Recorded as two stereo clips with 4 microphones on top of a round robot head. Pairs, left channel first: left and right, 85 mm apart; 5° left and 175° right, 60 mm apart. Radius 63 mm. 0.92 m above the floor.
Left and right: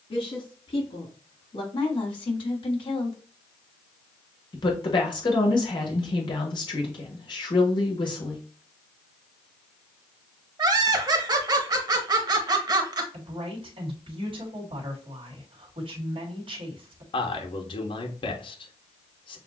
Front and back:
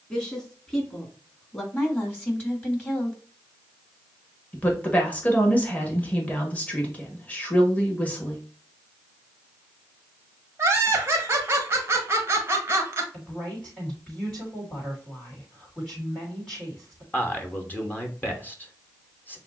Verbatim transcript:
vicious people. Love my love seemed to have been killed. He put the basket on his head and came down the street again, shrilly whistling. A bright and beautiful butterfly, which many chased. I will do my best, said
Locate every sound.
0.1 s a woman speaking: 75° left, 3 m
1.7 s a woman speaking: 65° left, 3 m
4.5 s a woman speaking: 70° left, 1.7 m
10.6 s laughter: 125° right, 1.7 m
13.1 s a woman speaking: 70° right, 1.8 m
17.1 s a man speaking: 65° left, 1.2 m